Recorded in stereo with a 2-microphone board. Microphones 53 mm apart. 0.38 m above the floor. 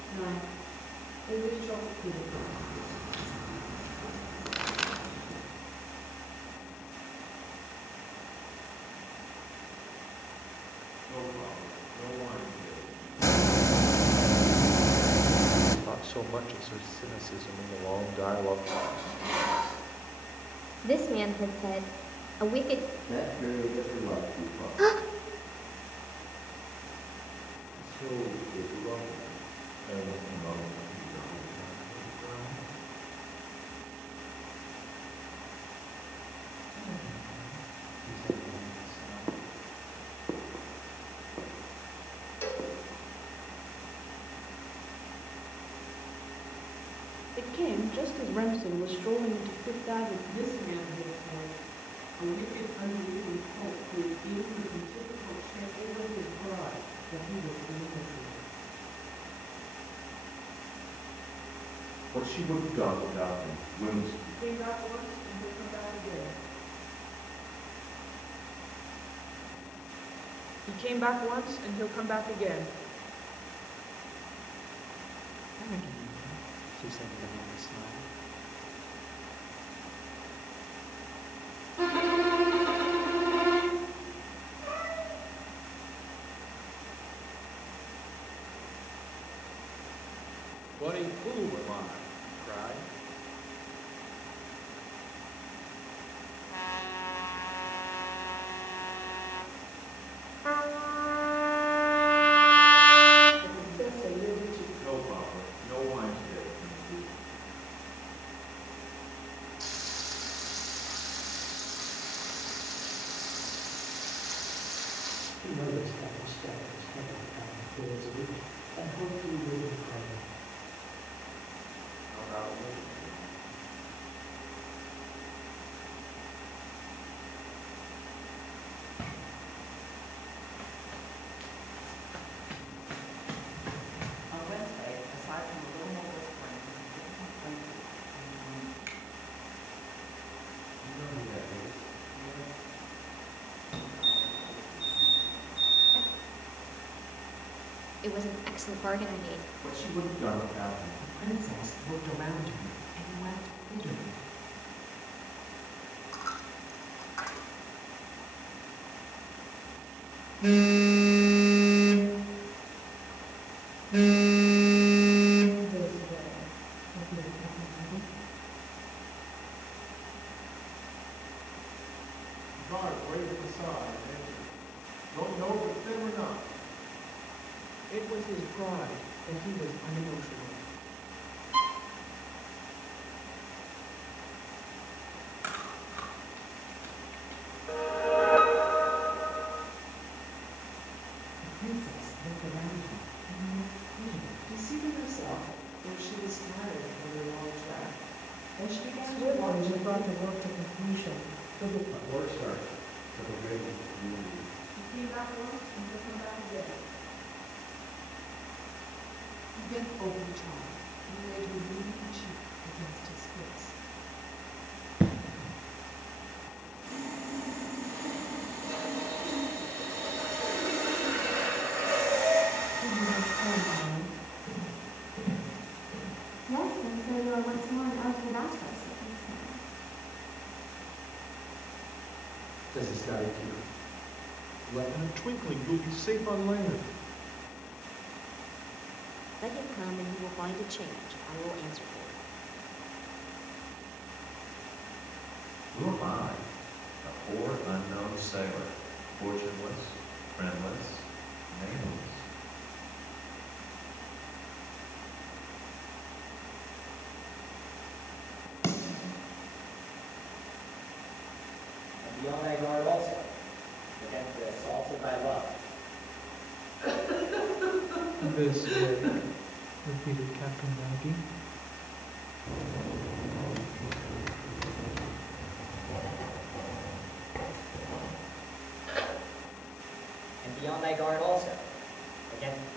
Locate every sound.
0.1 s a woman speaking: 50° right (ahead or behind), 4 m
2.3 s a bird: 65° right (ahead or behind), 1.8 m
4.5 s a pop: 5° left (ahead or behind), 1.3 m
11.1 s a man speaking: centre (ahead or behind), 4.5 m
13.2 s a hiss: 75° left (ahead or behind), 0.6 m
15.9 s a man speaking: 20° left (ahead or behind), 0.8 m
18.7 s dishes clattering: 25° right (ahead or behind), 5 m
20.8 s a woman speaking: 10° left (ahead or behind), 0.8 m
22.9 s a man speaking: 10° left (ahead or behind), 3 m
24.8 s a gasp: 5° right (ahead or behind), 0.6 m
27.8 s a man speaking: 25° right (ahead or behind), 5.5 m
30.9 s a man speaking: 55° right (ahead or behind), 5.5 m
36.8 s a man speaking: 35° right (ahead or behind), 2.5 m
38.3 s footsteps: 60° right (ahead or behind), 0.7 m; by 43.0 s 55° right (ahead or behind), 3 m
42.4 s a cowbell: 40° left (ahead or behind), 0.8 m
47.4 s a woman speaking: 25° right (ahead or behind), 1.0 m
50.3 s a woman speaking: 55° right (ahead or behind), 2.5 m
55.7 s a woman speaking: 35° right (ahead or behind), 3.5 m
62.1 s a man speaking: 40° right (ahead or behind), 5 m
64.2 s a woman speaking: 35° right (ahead or behind), 5 m
70.7 s a woman speaking: 10° right (ahead or behind), 0.9 m
75.6 s a man speaking: 10° right (ahead or behind), 0.9 m
81.8 s a violin: 40° right (ahead or behind), 3 m
84.6 s a cat meowing: 80° right, 3.5 m
90.8 s a man speaking: 25° right (ahead or behind), 1.1 m
96.5 s a trumpet: 55° left (ahead or behind), 0.7 m
100.5 s a trumpet: 30° left (ahead or behind), 0.8 m
103.4 s a woman speaking: 80° right, 6.5 m
104.8 s a man speaking: 25° right (ahead or behind), 3.5 m
109.6 s frying: centre (ahead or behind), 4 m
115.4 s a man speaking: 60° right (ahead or behind), 5.5 m
122.1 s a man speaking: 70° right (ahead or behind), 4 m
129.0 s footsteps: 25° left (ahead or behind), 2 m; by 134.2 s 35° right (ahead or behind), 3 m
134.3 s a woman speaking: 65° right (ahead or behind), 2.5 m
138.9 s a finger snap: 50° right (ahead or behind), 2.0 m
140.8 s a man speaking: 70° right (ahead or behind), 3.5 m
143.7 s a fire alarm: 20° right (ahead or behind), 3 m
148.0 s a woman speaking: centre (ahead or behind), 0.9 m
149.6 s a man speaking: 15° right (ahead or behind), 3.5 m
151.0 s a woman speaking: 30° right (ahead or behind), 2.5 m
156.1 s a dropped coin: 60° left (ahead or behind), 1.8 m
160.4 s a phone buzzing: 10° right (ahead or behind), 1.3 m
165.6 s a woman speaking: 80° right, 3.5 m
172.6 s a man speaking: 65° right (ahead or behind), 3 m
177.9 s a woman speaking: 10° left (ahead or behind), 1.3 m
181.5 s a violin: 35° right (ahead or behind), 1.0 m
185.4 s chewing: 45° right (ahead or behind), 2 m
187.7 s a whoosh: 15° left (ahead or behind), 0.7 m
191.4 s a woman speaking: 70° right (ahead or behind), 6 m
194.5 s a woman speaking: 40° right (ahead or behind), 5.5 m
199.0 s a woman speaking: 50° right (ahead or behind), 1.6 m
201.9 s a man speaking: 65° right (ahead or behind), 4.5 m
204.8 s a woman speaking: 25° right (ahead or behind), 4 m
209.6 s a woman speaking: 10° right (ahead or behind), 2.5 m
215.0 s an explosion: 25° right (ahead or behind), 0.8 m
216.9 s sawing: 80° right, 4.5 m
222.8 s a woman speaking: 15° right (ahead or behind), 1.9 m
224.5 s a rattle: 55° right (ahead or behind), 5.5 m
226.5 s a woman speaking: 55° left (ahead or behind), 1.6 m
232.7 s a man speaking: 20° left (ahead or behind), 3.5 m
234.9 s a man speaking: 20° left (ahead or behind), 1.0 m
239.4 s a woman speaking: 5° left (ahead or behind), 0.8 m
245.7 s a man speaking: 55° right (ahead or behind), 2.5 m
251.8 s an explosion: 25° right (ahead or behind), 1.6 m
258.6 s a snare drum: 55° left (ahead or behind), 0.8 m
262.0 s a man speaking: 55° right (ahead or behind), 5.5 m
266.8 s a giggle: 10° right (ahead or behind), 4.5 m
268.2 s a woman speaking: 20° right (ahead or behind), 0.9 m
272.4 s a bell: centre (ahead or behind), 1.1 m
275.3 s writing: 30° left (ahead or behind), 2 m
278.9 s tearing paper: 15° right (ahead or behind), 1.9 m
280.4 s a man speaking: centre (ahead or behind), 1.3 m